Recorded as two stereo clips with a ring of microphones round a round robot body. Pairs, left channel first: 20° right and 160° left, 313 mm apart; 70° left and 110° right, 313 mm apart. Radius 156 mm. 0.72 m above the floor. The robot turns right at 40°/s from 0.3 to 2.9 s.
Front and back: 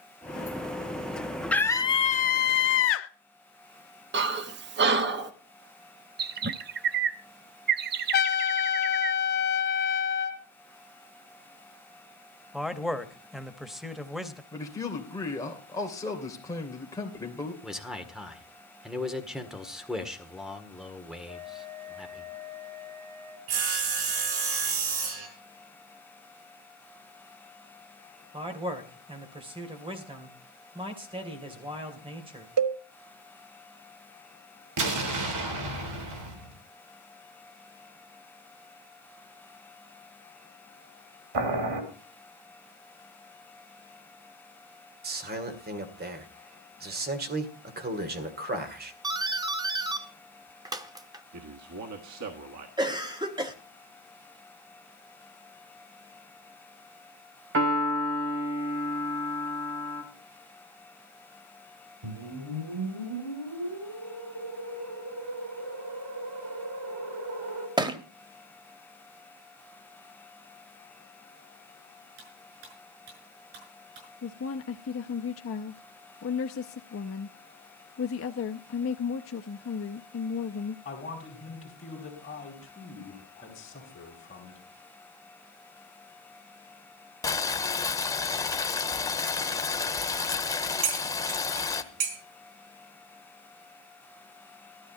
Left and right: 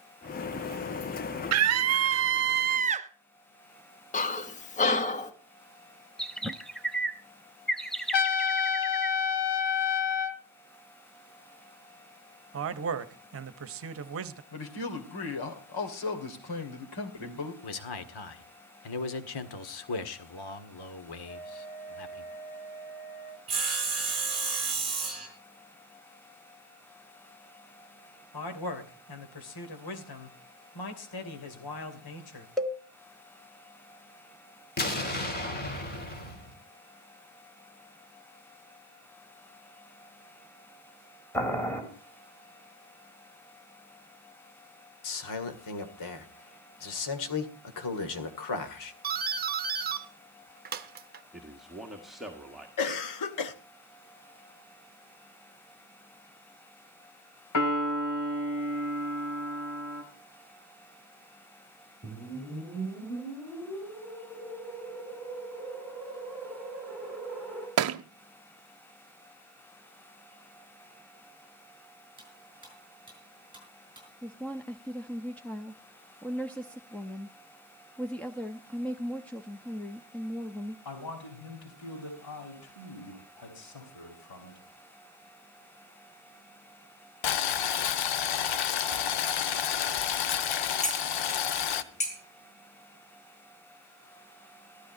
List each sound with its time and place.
1.5 s a scream: 105° right, 0.8 m; by 3.1 s 50° right, 0.8 m
4.1 s breathing: 120° left, 1.0 m
6.2 s a bird: 155° left, 0.5 m
8.1 s a trumpet: 35° left, 1.5 m
12.5 s a man speaking: 115° right, 1.0 m
14.5 s a man speaking: 55° left, 3 m
17.6 s a man speaking: 70° left, 1.7 m
21.2 s a flute: 135° left, 3.5 m
23.5 s sawing: 175° left, 5 m
28.3 s a man speaking: 85° left, 3 m
32.6 s a cowbell: 155° left, 1.3 m
34.8 s an explosion: 125° left, 3.5 m
41.3 s boiling: 150° left, 3 m
45.0 s a man speaking: 95° left, 2 m
49.0 s a doorbell: 135° right, 1.0 m
51.3 s a man speaking: 160° left, 1.5 m
52.8 s a cough: 80° left, 1.4 m
57.5 s a piano: 105° left, 4 m
62.0 s a whoosh: 160° left, 5.5 m
67.8 s a thud: 130° right, 0.6 m
72.2 s cutlery clinking: 170° left, 6 m
74.2 s a woman speaking: 15° right, 0.6 m
80.8 s a man speaking: 45° left, 4 m
87.2 s boiling: 60° left, 0.9 m
90.8 s cutlery clinking: 135° left, 5 m